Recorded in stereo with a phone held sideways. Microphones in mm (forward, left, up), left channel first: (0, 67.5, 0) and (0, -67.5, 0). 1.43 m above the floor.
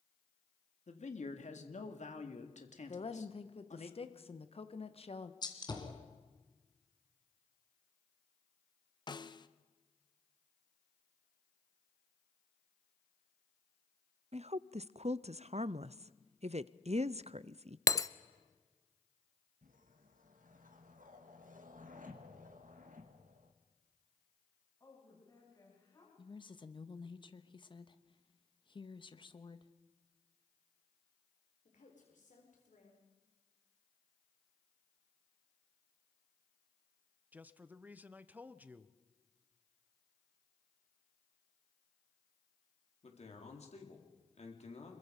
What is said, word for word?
The vineyard has no value to Tantalus. They let him think that the sticks and the coconut shell... I hope this quilt is harmless, if it is crazy. Oh, Rebecca, how... Yours is a noble nature, he said. Here is your sword. The coats were soaked through. Just for the reason I told you. But they are unstable and cannot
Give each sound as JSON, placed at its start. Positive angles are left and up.
{"t": 0.9, "sound": "a man speaking", "side_deg": 60, "distance_m": 2.0}
{"t": 2.9, "sound": "a woman speaking", "side_deg": 45, "distance_m": 1.2}
{"t": 5.4, "sound": "a gunshot", "side_deg": 30, "distance_m": 2.5}
{"t": 9.1, "sound": "a snare drum", "side_deg": 35, "distance_m": 0.7}
{"t": 14.3, "sound": "a woman speaking", "side_deg": -55, "distance_m": 0.5}
{"t": 17.9, "sound": "breaking glass", "side_deg": 25, "distance_m": 0.5}
{"t": 19.6, "sound": "a whoosh", "side_deg": -85, "distance_m": 1.7}
{"t": 24.8, "sound": "a woman speaking", "side_deg": 30, "distance_m": 10.0}
{"t": 26.2, "sound": "a woman speaking", "side_deg": 35, "distance_m": 1.2}
{"t": 31.6, "sound": "a woman speaking", "side_deg": 70, "distance_m": 4.0}
{"t": 37.3, "sound": "a man speaking", "side_deg": -10, "distance_m": 0.9}
{"t": 43.0, "sound": "a man speaking", "side_deg": 55, "distance_m": 3.5}